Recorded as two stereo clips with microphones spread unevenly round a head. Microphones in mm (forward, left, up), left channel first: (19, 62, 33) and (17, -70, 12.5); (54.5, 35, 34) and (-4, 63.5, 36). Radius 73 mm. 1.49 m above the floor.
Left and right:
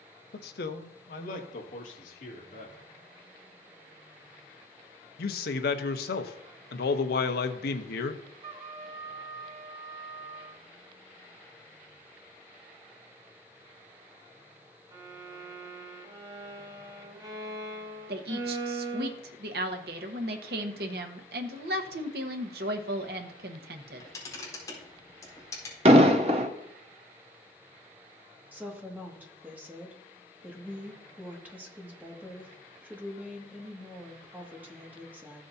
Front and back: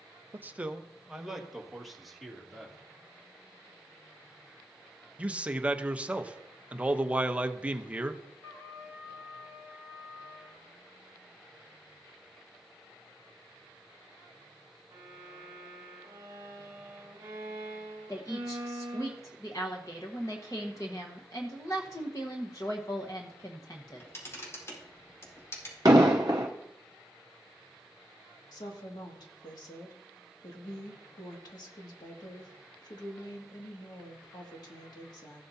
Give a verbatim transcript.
But still, I like the horses here better. You say that yourself, and all the while I've been here. They each squeaked the alligator when they came to him and left him feeling joyful and contented. Suffer not, they said, that we, who are Tuscans by birth, should remain any more in poverty and exile.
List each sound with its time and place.
0.3 s a man speaking: 100° left, 0.7 m; by 2.8 s 60° left, 3.5 m
5.2 s a man speaking: 85° left, 1.0 m
8.4 s a trumpet: 50° right, 3 m
14.9 s a violin: 155° right, 1.1 m
18.1 s a woman speaking: 90° right, 1.2 m
23.8 s a camera shutter: 20° left, 4.5 m
25.9 s an explosion: 145° right, 0.7 m
28.5 s a woman speaking: 15° right, 2 m